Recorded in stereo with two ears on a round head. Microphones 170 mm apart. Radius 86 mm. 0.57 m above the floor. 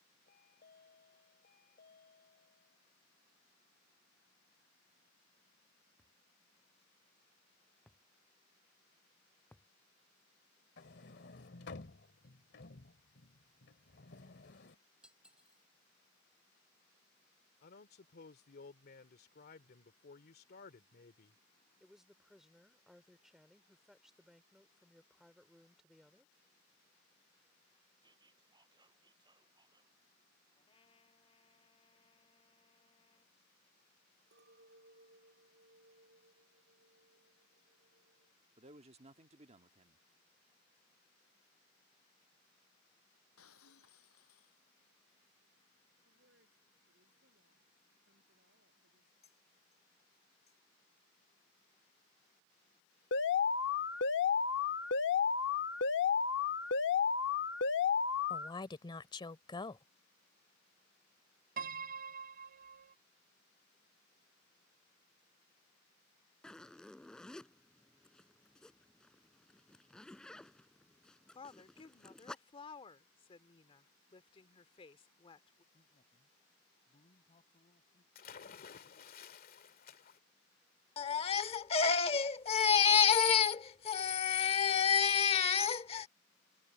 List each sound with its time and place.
0.3 s a chime: 50° left (ahead or behind)
6.0 s a thud: 10° left (ahead or behind)
10.8 s a sliding door: 60° left (ahead or behind)
15.0 s cutlery clinking: 5° right (ahead or behind)
17.6 s a man speaking: 55° left (ahead or behind)
21.8 s a woman speaking: centre (ahead or behind)
28.0 s whispering: 25° right (ahead or behind)
30.6 s a trumpet: 30° left (ahead or behind)
34.3 s a clink: 65° right (ahead or behind)
38.6 s a man speaking: 35° right (ahead or behind)
43.4 s breaking glass: 85° left
46.0 s a woman speaking: 60° right (ahead or behind)
49.2 s cutlery clinking: 35° left (ahead or behind)
53.1 s an alarm: 65° left (ahead or behind)
58.3 s a woman speaking: 25° left (ahead or behind)
61.6 s a piano: 50° right (ahead or behind)
66.4 s a zipper: 5° left (ahead or behind)
71.3 s a woman speaking: 30° left (ahead or behind)
75.7 s a man speaking: 40° left (ahead or behind)
78.2 s a splash: 50° left (ahead or behind)
81.0 s a baby crying: 30° left (ahead or behind)